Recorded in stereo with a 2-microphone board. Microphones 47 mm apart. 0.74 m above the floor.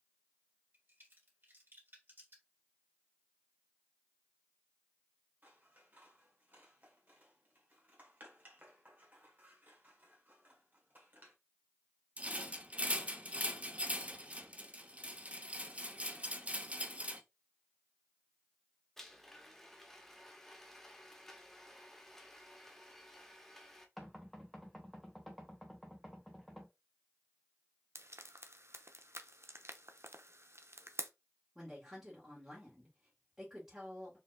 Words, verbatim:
When they hunted on land, they could tell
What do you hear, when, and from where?
0.7 s a crack: 50° right (ahead or behind), 2.5 m
5.4 s scissors: 35° right (ahead or behind), 1.6 m
12.2 s a rattle: 30° right (ahead or behind), 0.6 m
19.0 s a blender: 5° left (ahead or behind), 0.9 m
24.0 s knocking: centre (ahead or behind), 1.1 m
27.9 s frying: 65° right (ahead or behind), 0.5 m
31.6 s a woman speaking: 15° right (ahead or behind), 1.8 m